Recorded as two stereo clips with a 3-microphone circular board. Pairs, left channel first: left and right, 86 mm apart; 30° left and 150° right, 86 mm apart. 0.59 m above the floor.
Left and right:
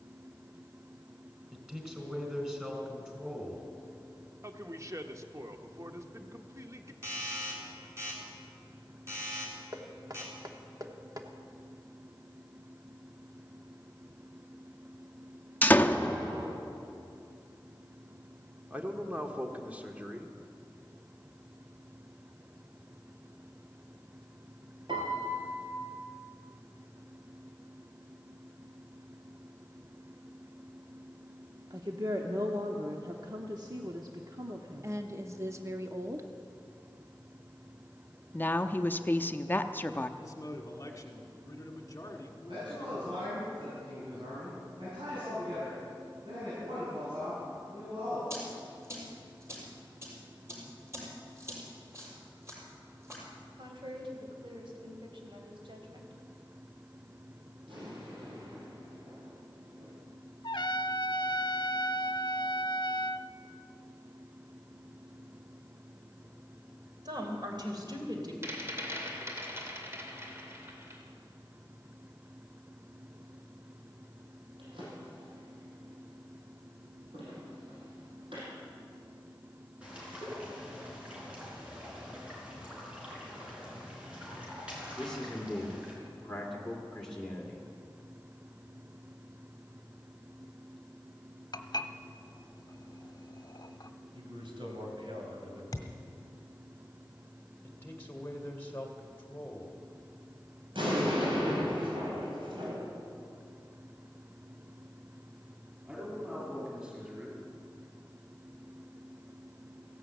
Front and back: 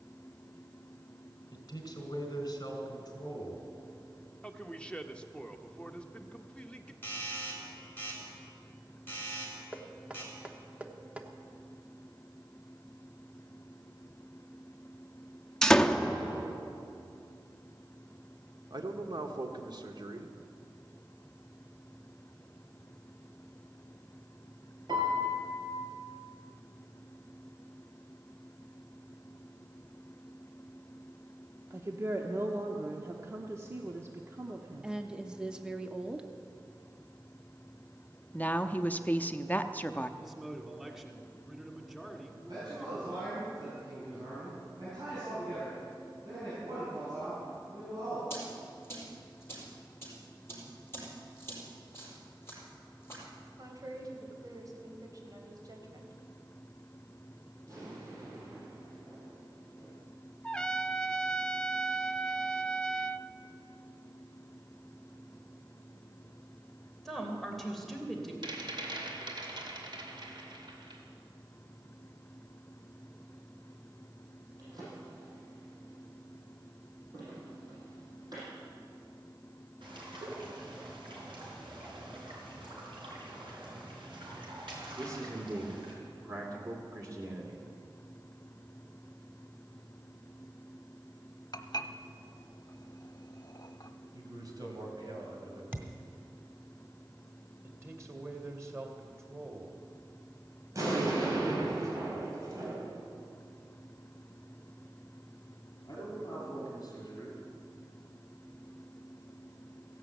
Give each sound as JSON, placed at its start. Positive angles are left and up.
{"t": 1.5, "sound": "a man speaking", "azimuth_deg": -10, "distance_m": 3.0}
{"t": 4.4, "sound": "a man speaking", "azimuth_deg": -45, "distance_m": 1.1}
{"t": 7.0, "sound": "a doorbell", "azimuth_deg": -35, "distance_m": 3.5}
{"t": 9.7, "sound": "knocking", "azimuth_deg": -85, "distance_m": 1.1}
{"t": 15.6, "sound": "a door slam", "azimuth_deg": 100, "distance_m": 0.8}
{"t": 18.7, "sound": "a man speaking", "azimuth_deg": -160, "distance_m": 1.3}
{"t": 24.9, "sound": "a piano", "azimuth_deg": -120, "distance_m": 3.5}
{"t": 31.7, "sound": "a woman speaking", "azimuth_deg": -105, "distance_m": 0.9}
{"t": 34.8, "sound": "a woman speaking", "azimuth_deg": -80, "distance_m": 0.8}
{"t": 38.3, "sound": "a woman speaking", "azimuth_deg": 70, "distance_m": 0.6}
{"t": 40.2, "sound": "a man speaking", "azimuth_deg": 125, "distance_m": 1.7}
{"t": 42.5, "sound": "a man speaking", "azimuth_deg": -110, "distance_m": 6.5}
{"t": 48.3, "sound": "a dropped coin", "azimuth_deg": -30, "distance_m": 5.0}
{"t": 53.6, "sound": "a woman speaking", "azimuth_deg": -105, "distance_m": 3.5}
{"t": 57.7, "sound": "an explosion", "azimuth_deg": -100, "distance_m": 6.5}
{"t": 60.4, "sound": "a trumpet", "azimuth_deg": 110, "distance_m": 0.7}
{"t": 67.0, "sound": "a woman speaking", "azimuth_deg": -60, "distance_m": 3.0}
{"t": 68.4, "sound": "a rattle", "azimuth_deg": -150, "distance_m": 2.0}
{"t": 74.6, "sound": "a drawer", "azimuth_deg": -105, "distance_m": 7.0}
{"t": 79.8, "sound": "a bird", "azimuth_deg": -170, "distance_m": 5.0}
{"t": 84.9, "sound": "a man speaking", "azimuth_deg": 175, "distance_m": 2.0}
{"t": 91.5, "sound": "dishes clattering", "azimuth_deg": 60, "distance_m": 0.8}
{"t": 94.1, "sound": "a man speaking", "azimuth_deg": -110, "distance_m": 3.5}
{"t": 95.7, "sound": "a thud", "azimuth_deg": 140, "distance_m": 1.6}
{"t": 97.6, "sound": "a man speaking", "azimuth_deg": 155, "distance_m": 2.0}
{"t": 100.8, "sound": "an explosion", "azimuth_deg": -100, "distance_m": 4.0}
{"t": 105.8, "sound": "a man speaking", "azimuth_deg": -15, "distance_m": 5.0}